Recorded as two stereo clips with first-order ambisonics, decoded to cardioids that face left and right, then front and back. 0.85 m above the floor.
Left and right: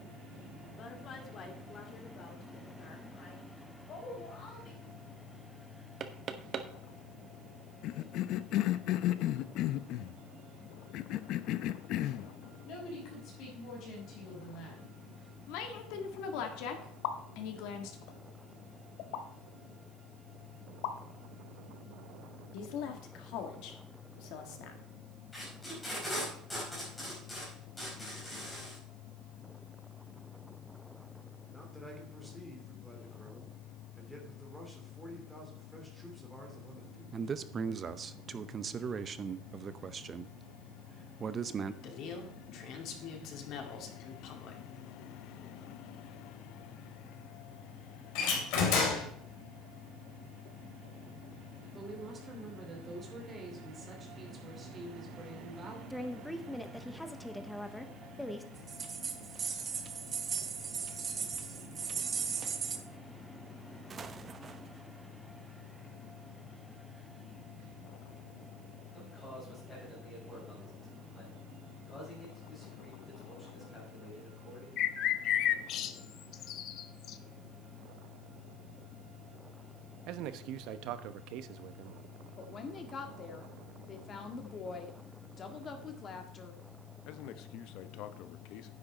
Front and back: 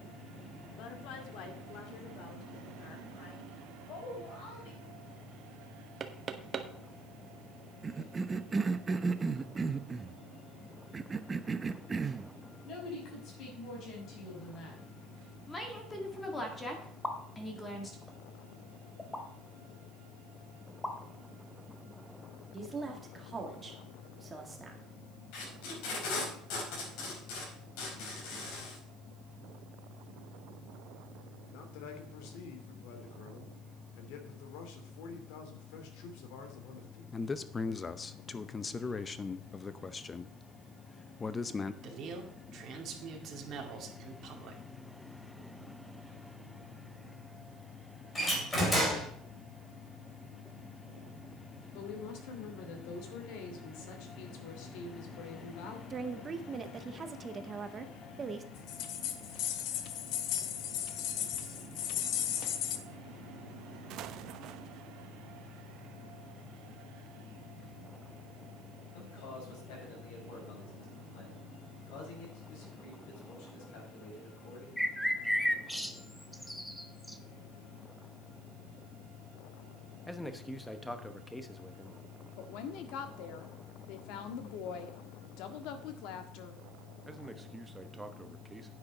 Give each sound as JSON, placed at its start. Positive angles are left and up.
{"t": 0.8, "sound": "a woman speaking", "azimuth_deg": 30, "distance_m": 1.7}
{"t": 6.0, "sound": "knocking", "azimuth_deg": -130, "distance_m": 0.8}
{"t": 7.8, "sound": "a cough", "azimuth_deg": 110, "distance_m": 0.6}
{"t": 12.7, "sound": "a woman speaking", "azimuth_deg": 50, "distance_m": 5.0}
{"t": 15.5, "sound": "a woman speaking", "azimuth_deg": 75, "distance_m": 1.8}
{"t": 17.0, "sound": "a pop", "azimuth_deg": 85, "distance_m": 1.2}
{"t": 22.5, "sound": "a woman speaking", "azimuth_deg": 105, "distance_m": 2.0}
{"t": 25.3, "sound": "tape being pulled", "azimuth_deg": 10, "distance_m": 5.0}
{"t": 31.5, "sound": "a man speaking", "azimuth_deg": 5, "distance_m": 2.5}
{"t": 37.1, "sound": "a man speaking", "azimuth_deg": -55, "distance_m": 0.6}
{"t": 41.8, "sound": "a man speaking", "azimuth_deg": 125, "distance_m": 2.5}
{"t": 48.1, "sound": "a door slam", "azimuth_deg": 75, "distance_m": 3.5}
{"t": 51.7, "sound": "a woman speaking", "azimuth_deg": -20, "distance_m": 3.0}
{"t": 55.9, "sound": "a woman speaking", "azimuth_deg": 170, "distance_m": 0.8}
{"t": 58.5, "sound": "a bell", "azimuth_deg": -25, "distance_m": 1.0}
{"t": 63.9, "sound": "an explosion", "azimuth_deg": -155, "distance_m": 0.6}
{"t": 68.9, "sound": "a man speaking", "azimuth_deg": 10, "distance_m": 6.0}
{"t": 74.8, "sound": "a bird", "azimuth_deg": 85, "distance_m": 0.7}
{"t": 80.1, "sound": "a man speaking", "azimuth_deg": -85, "distance_m": 0.9}
{"t": 82.4, "sound": "a woman speaking", "azimuth_deg": 25, "distance_m": 1.6}
{"t": 87.0, "sound": "a man speaking", "azimuth_deg": 100, "distance_m": 0.9}